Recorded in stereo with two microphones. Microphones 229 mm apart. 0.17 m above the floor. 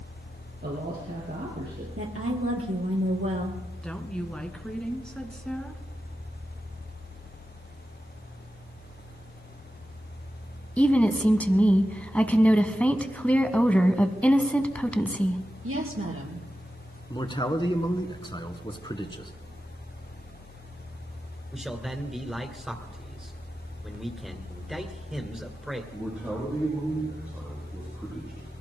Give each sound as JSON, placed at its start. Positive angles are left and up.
{"t": 0.6, "sound": "a man speaking", "side_deg": -45, "distance_m": 5.0}
{"t": 2.0, "sound": "a woman speaking", "side_deg": -70, "distance_m": 4.0}
{"t": 3.8, "sound": "a woman speaking", "side_deg": 5, "distance_m": 2.0}
{"t": 10.8, "sound": "a woman speaking", "side_deg": 5, "distance_m": 1.1}
{"t": 15.6, "sound": "a woman speaking", "side_deg": -65, "distance_m": 4.0}
{"t": 17.1, "sound": "a man speaking", "side_deg": 20, "distance_m": 1.5}
{"t": 21.5, "sound": "a man speaking", "side_deg": -5, "distance_m": 2.5}
{"t": 25.9, "sound": "a man speaking", "side_deg": -5, "distance_m": 7.0}